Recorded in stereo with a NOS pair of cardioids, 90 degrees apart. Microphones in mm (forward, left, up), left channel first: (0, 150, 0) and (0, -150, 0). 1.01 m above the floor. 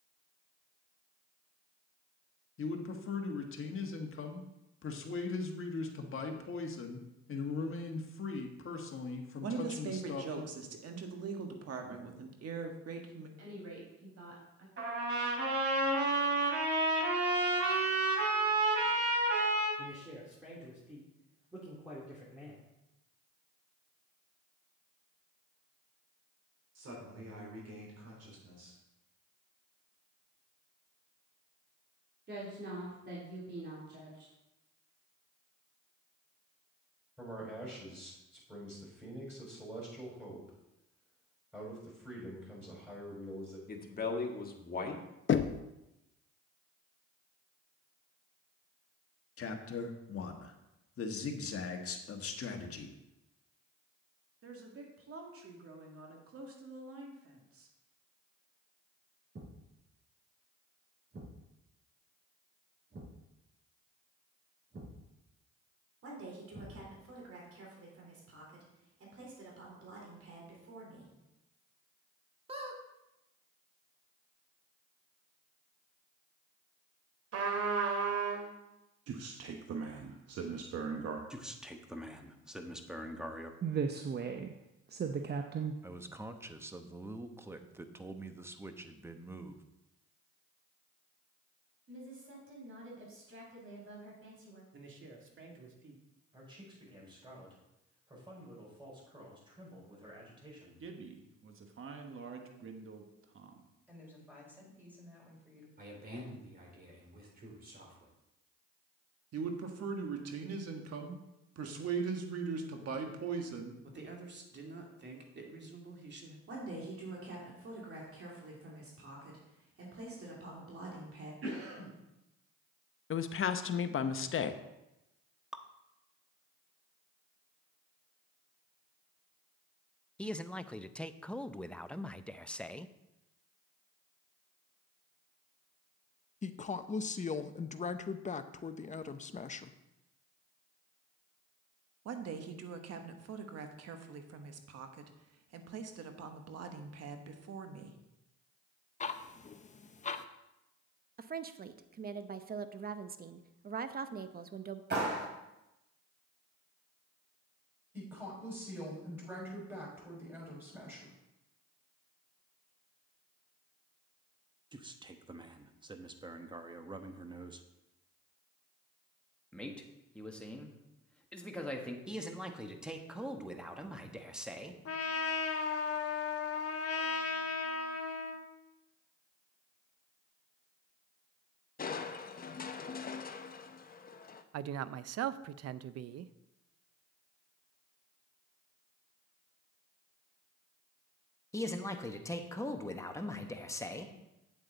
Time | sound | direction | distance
2.6 | a man speaking | 50° left | 1.6 m
9.4 | a woman speaking | 60° right | 1.7 m
13.4 | a woman speaking | 65° right | 5.5 m
14.8 | a trumpet | 40° right | 5.5 m
19.8 | a man speaking | 5° right | 3 m
26.8 | a man speaking | 60° right | 3.5 m
32.3 | a woman speaking | 40° right | 3 m
37.2 | a man speaking | 5° right | 5.5 m
43.7 | a man speaking | 35° left | 1.6 m
45.3 | knocking | 45° left | 0.7 m
49.4 | a man speaking | 55° left | 1.5 m
54.4 | a woman speaking | 55° right | 2.5 m
59.4 | a thud | 35° right | 5.5 m
66.0 | a woman speaking | 55° right | 4 m
72.5 | a squeak | 20° right | 1.5 m
77.3 | a trumpet | 60° right | 2 m
79.1 | a man speaking | 60° right | 1.0 m
81.3 | a man speaking | straight ahead | 1.4 m
83.6 | a woman speaking | 35° right | 0.7 m
85.8 | a man speaking | 10° right | 0.9 m
91.9 | a woman speaking | 50° right | 5 m
94.7 | a man speaking | 45° right | 2.5 m
96.3 | a man speaking | 15° right | 5.5 m
100.8 | a man speaking | 50° right | 1.4 m
103.9 | a woman speaking | 5° right | 5 m
105.8 | a man speaking | 35° right | 3.5 m
109.3 | a man speaking | 60° right | 1.7 m
113.8 | a man speaking | 40° right | 2.5 m
116.5 | a woman speaking | 50° right | 2.5 m
121.4 | a cough | 55° right | 5.5 m
123.1 | a woman speaking | 50° left | 0.8 m
125.5 | dripping | straight ahead | 0.8 m
130.2 | a man speaking | 5° left | 0.5 m
136.4 | a woman speaking | 25° left | 0.6 m
142.1 | a woman speaking | 65° right | 1.2 m
149.0 | ticking | 25° left | 0.6 m
151.2 | a woman speaking | 35° right | 0.7 m
154.9 | a clap | 40° right | 5 m
157.9 | a woman speaking | 10° right | 5.5 m
164.7 | a man speaking | 15° right | 1.0 m
169.5 | a man speaking | 5° left | 1.5 m
172.1 | a man speaking | 5° right | 1.3 m
174.8 | a trumpet | 60° left | 1.0 m
181.8 | crushing | 30° left | 0.6 m
184.5 | a man speaking | 65° right | 0.5 m
191.5 | a man speaking | 10° left | 1.1 m